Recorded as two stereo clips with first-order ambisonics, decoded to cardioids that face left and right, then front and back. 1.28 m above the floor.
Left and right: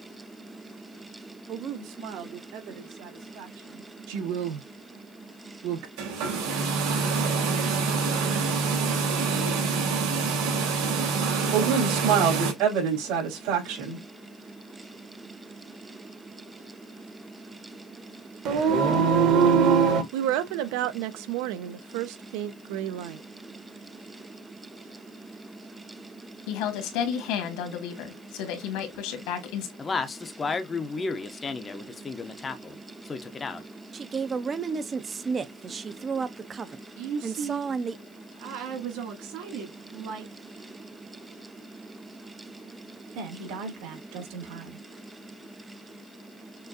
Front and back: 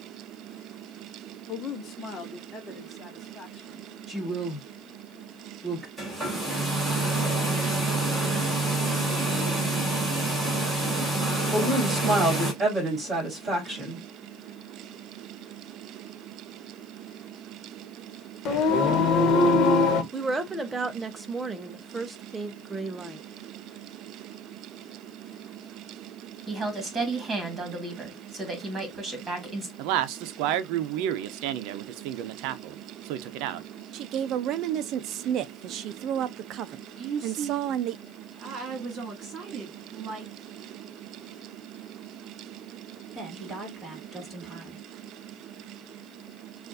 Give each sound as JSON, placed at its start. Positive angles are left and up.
{"t": 1.5, "sound": "a woman speaking", "azimuth_deg": -45, "distance_m": 0.9}
{"t": 4.1, "sound": "a woman speaking", "azimuth_deg": -90, "distance_m": 1.9}
{"t": 6.0, "sound": "a hair dryer", "azimuth_deg": -100, "distance_m": 3.0}
{"t": 11.5, "sound": "a woman speaking", "azimuth_deg": -105, "distance_m": 3.0}
{"t": 18.4, "sound": "singing", "azimuth_deg": -50, "distance_m": 1.3}
{"t": 20.1, "sound": "a woman speaking", "azimuth_deg": -100, "distance_m": 0.6}
{"t": 26.5, "sound": "a woman speaking", "azimuth_deg": 105, "distance_m": 1.8}
{"t": 29.8, "sound": "a man speaking", "azimuth_deg": 165, "distance_m": 0.6}
{"t": 33.9, "sound": "a woman speaking", "azimuth_deg": -155, "distance_m": 0.5}
{"t": 37.0, "sound": "a woman speaking", "azimuth_deg": -120, "distance_m": 2.0}
{"t": 43.1, "sound": "a woman speaking", "azimuth_deg": -100, "distance_m": 2.0}